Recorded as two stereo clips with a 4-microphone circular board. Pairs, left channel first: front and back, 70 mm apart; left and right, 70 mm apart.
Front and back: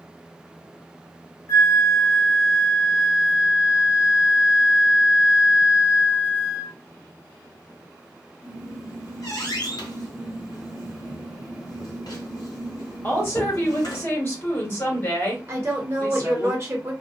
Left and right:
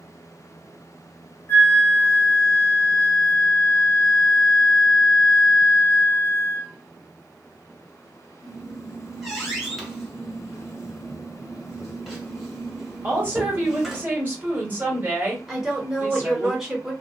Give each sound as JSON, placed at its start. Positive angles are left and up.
{"t": 1.5, "sound": "a flute", "azimuth_deg": 35, "distance_m": 0.5}
{"t": 8.4, "sound": "a squeak", "azimuth_deg": 0, "distance_m": 1.2}
{"t": 13.0, "sound": "a woman speaking", "azimuth_deg": -40, "distance_m": 1.6}
{"t": 15.5, "sound": "a woman speaking", "azimuth_deg": -165, "distance_m": 1.5}